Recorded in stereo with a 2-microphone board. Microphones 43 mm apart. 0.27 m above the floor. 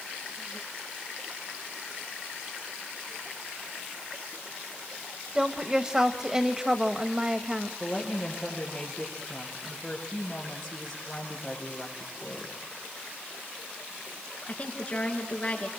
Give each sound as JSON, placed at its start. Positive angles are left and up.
{"t": 5.3, "sound": "a woman speaking", "side_deg": -15, "distance_m": 1.2}
{"t": 7.8, "sound": "a woman speaking", "side_deg": 10, "distance_m": 7.5}
{"t": 14.5, "sound": "a woman speaking", "side_deg": 30, "distance_m": 4.5}